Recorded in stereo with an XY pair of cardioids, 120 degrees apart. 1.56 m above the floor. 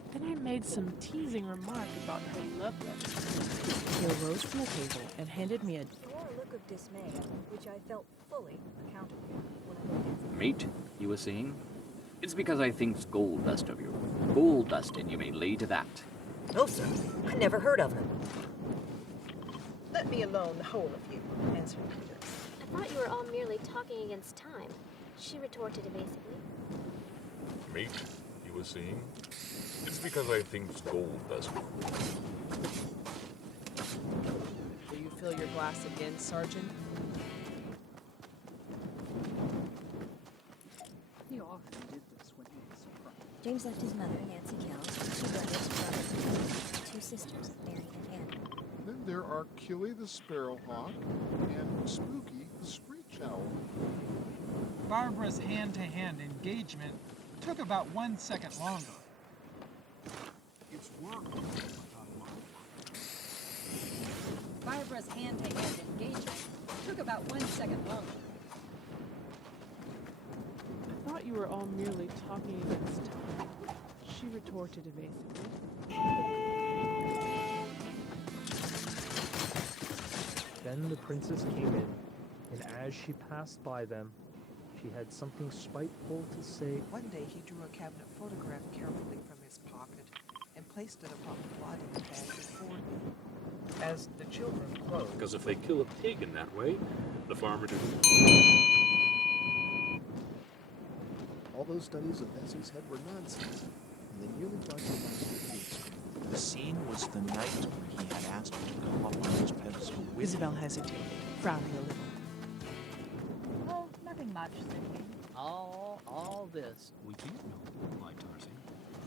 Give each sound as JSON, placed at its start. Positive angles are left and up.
{"t": 0.1, "sound": "a woman speaking", "azimuth_deg": -45}
{"t": 4.0, "sound": "a woman speaking", "azimuth_deg": -45}
{"t": 6.0, "sound": "a woman speaking", "azimuth_deg": -45}
{"t": 10.3, "sound": "a man speaking", "azimuth_deg": -5}
{"t": 16.5, "sound": "a man speaking", "azimuth_deg": 30}
{"t": 19.9, "sound": "a woman speaking", "azimuth_deg": 50}
{"t": 22.6, "sound": "a woman speaking", "azimuth_deg": 20}
{"t": 27.7, "sound": "a man speaking", "azimuth_deg": 60}
{"t": 34.9, "sound": "a woman speaking", "azimuth_deg": 65}
{"t": 41.3, "sound": "a woman speaking", "azimuth_deg": 35}
{"t": 43.4, "sound": "a woman speaking", "azimuth_deg": 60}
{"t": 48.9, "sound": "a man speaking", "azimuth_deg": 30}
{"t": 54.9, "sound": "a woman speaking", "azimuth_deg": -40}
{"t": 60.7, "sound": "a man speaking", "azimuth_deg": -35}
{"t": 64.6, "sound": "a woman speaking", "azimuth_deg": -50}
{"t": 70.9, "sound": "a woman speaking", "azimuth_deg": -25}
{"t": 75.9, "sound": "a flute", "azimuth_deg": 25}
{"t": 80.6, "sound": "a man speaking", "azimuth_deg": -15}
{"t": 86.9, "sound": "a woman speaking", "azimuth_deg": 20}
{"t": 93.8, "sound": "a man speaking", "azimuth_deg": 25}
{"t": 95.2, "sound": "a man speaking", "azimuth_deg": -60}
{"t": 98.0, "sound": "a bell", "azimuth_deg": 35}
{"t": 101.5, "sound": "a man speaking", "azimuth_deg": 20}
{"t": 106.3, "sound": "a man speaking", "azimuth_deg": -55}
{"t": 110.2, "sound": "a woman speaking", "azimuth_deg": 0}
{"t": 113.7, "sound": "a woman speaking", "azimuth_deg": -30}
{"t": 115.3, "sound": "a man speaking", "azimuth_deg": -35}
{"t": 117.0, "sound": "a man speaking", "azimuth_deg": 40}